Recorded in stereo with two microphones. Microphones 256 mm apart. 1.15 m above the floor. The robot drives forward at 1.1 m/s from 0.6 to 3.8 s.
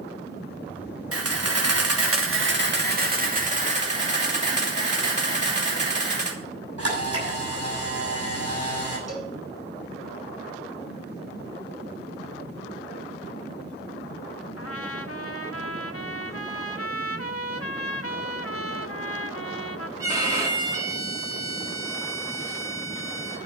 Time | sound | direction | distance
1.1 | a camera shutter | 60° right (ahead or behind) | 1.4 m
6.8 | a camera shutter | 70° right (ahead or behind) | 6 m
9.1 | a cowbell | 75° right (ahead or behind) | 2 m
14.6 | a trumpet | 60° left (ahead or behind) | 0.7 m
20.0 | a violin | 15° right (ahead or behind) | 2 m